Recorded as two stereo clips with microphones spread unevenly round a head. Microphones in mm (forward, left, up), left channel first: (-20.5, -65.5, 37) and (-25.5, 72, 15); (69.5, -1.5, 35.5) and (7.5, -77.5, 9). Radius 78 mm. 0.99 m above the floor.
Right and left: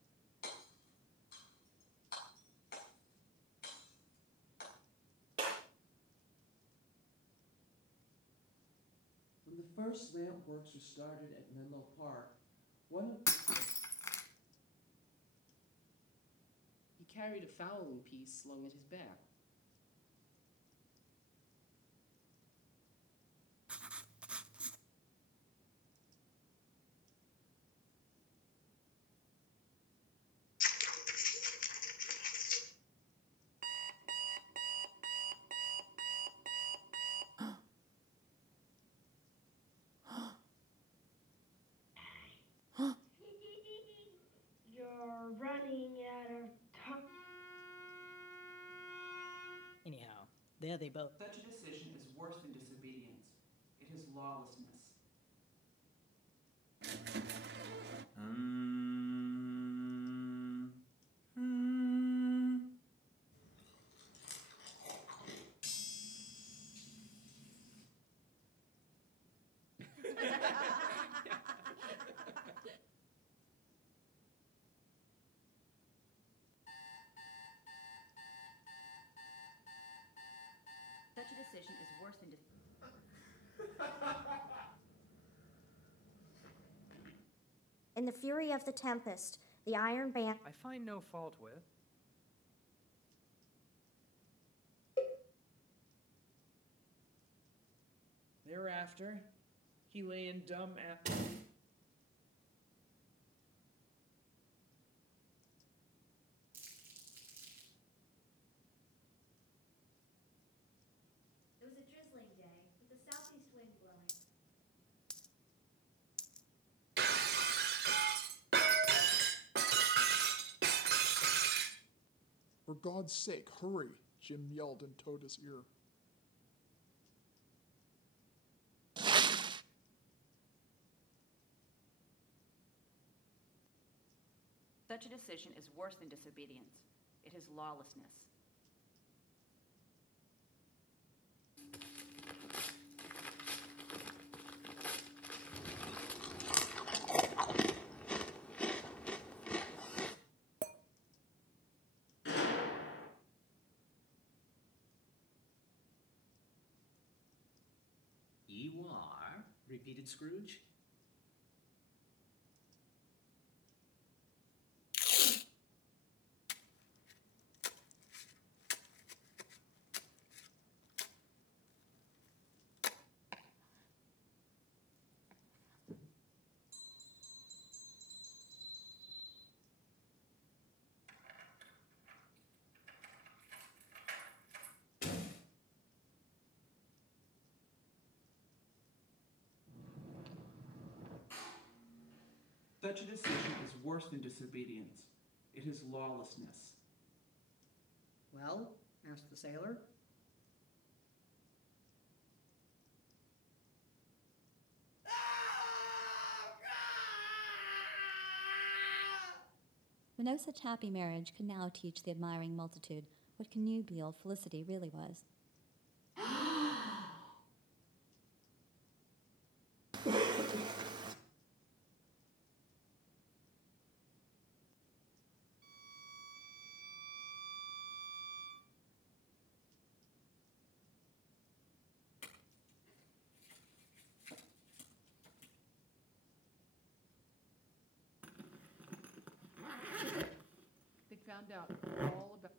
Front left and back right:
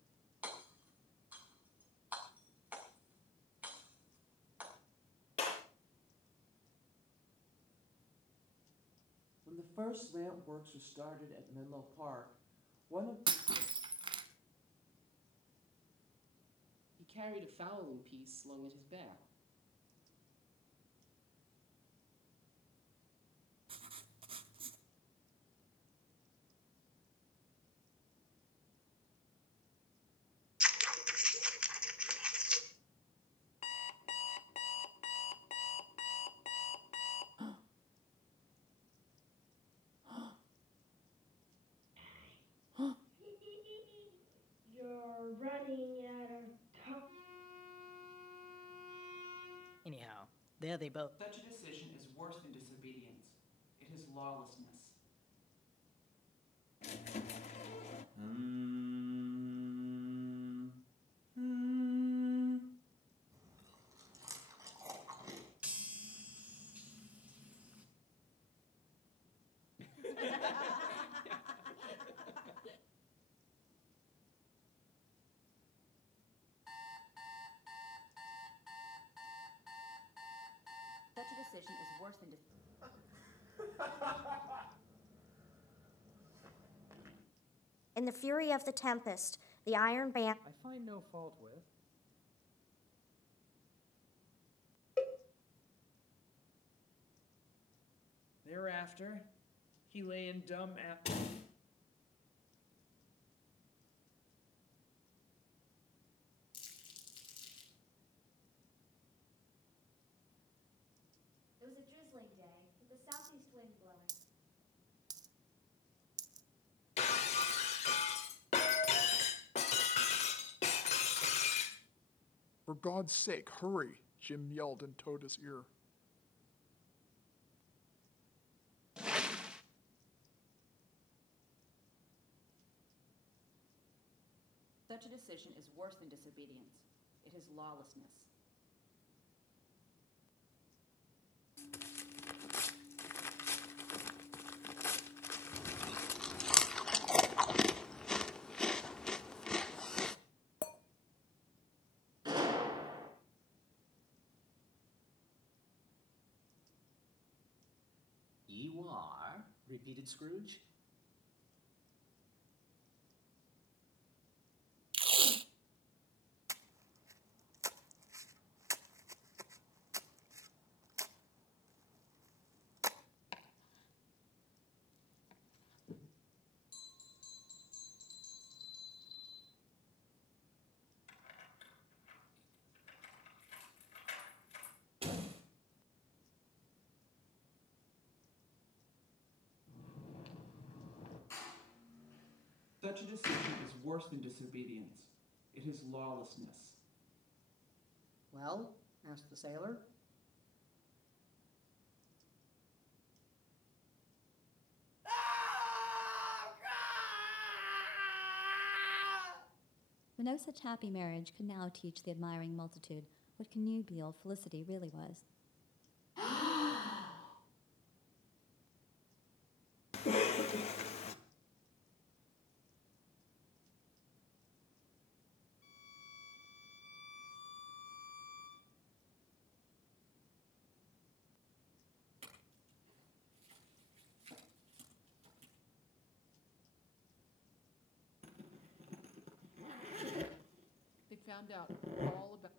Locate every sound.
0.4 s hammering: 55° right, 6.5 m
5.4 s breaking glass: 35° left, 9.5 m
9.5 s a woman speaking: 65° right, 2.5 m
13.3 s breaking glass: 120° right, 1.0 m
17.0 s a woman speaking: 125° right, 1.6 m
23.7 s writing: straight behind, 0.5 m
30.6 s scissors: 50° right, 1.8 m
33.6 s an alarm clock: 50° left, 0.8 m
37.4 s a gasp: 160° left, 0.6 m
42.0 s a child speaking: 165° right, 5.5 m
47.1 s a violin: 155° right, 6 m
49.9 s a man speaking: 75° right, 0.7 m
51.2 s a woman speaking: 25° left, 9.5 m
56.8 s a squeak: 70° left, 1.0 m
58.1 s singing: 165° right, 3.5 m
63.3 s chewing: 75° right, 5.5 m
65.6 s a chime: 50° right, 7 m
69.8 s laughter: 90° left, 0.8 m
76.7 s an alarm clock: 40° right, 4.5 m
81.2 s a woman speaking: 85° right, 1.5 m
82.5 s laughter: 75° right, 5 m
88.0 s a woman speaking: 15° right, 0.9 m
90.4 s a man speaking: straight behind, 1.0 m
95.0 s a cowbell: 30° right, 2.5 m
98.5 s a woman speaking: 50° left, 1.6 m
101.0 s a door slam: 50° left, 5 m
106.5 s crumpling: 15° left, 6.5 m
111.6 s a woman speaking: 85° right, 5 m
113.1 s a dropped coin: 130° right, 0.5 m
117.0 s breaking glass: 65° left, 1.5 m
122.7 s a woman speaking: 30° right, 0.5 m
129.0 s a whoosh: 150° left, 0.6 m
134.9 s a woman speaking: 170° right, 2 m
141.6 s tearing paper: 10° right, 1.2 m
145.5 s chewing: 15° right, 0.7 m
150.6 s a clink: 45° left, 0.7 m
152.2 s a gunshot: 85° right, 6 m
158.5 s a man speaking: 90° right, 2.5 m
164.9 s tape being pulled: 90° right, 0.5 m
166.5 s breathing: 70° right, 0.7 m
173.3 s chopping: 20° left, 1.8 m
176.7 s a bell: 15° left, 6.5 m
181.1 s keys jangling: 50° left, 5 m
185.0 s a door slam: 110° right, 4 m
189.7 s snoring: 35° left, 3.5 m
191.3 s a door slam: 10° right, 7.5 m
192.8 s a woman speaking: 130° right, 9 m
198.3 s a man speaking: 95° right, 2.5 m
205.1 s a scream: 60° right, 5 m
210.2 s a woman speaking: 95° left, 0.5 m
216.2 s a gasp: 5° left, 9.5 m
219.9 s a cough: 40° left, 1.7 m
225.6 s a violin: 90° left, 2 m
232.2 s a clink: 125° right, 9.5 m
238.2 s a zipper: 175° left, 2 m
241.1 s a woman speaking: 15° left, 1.5 m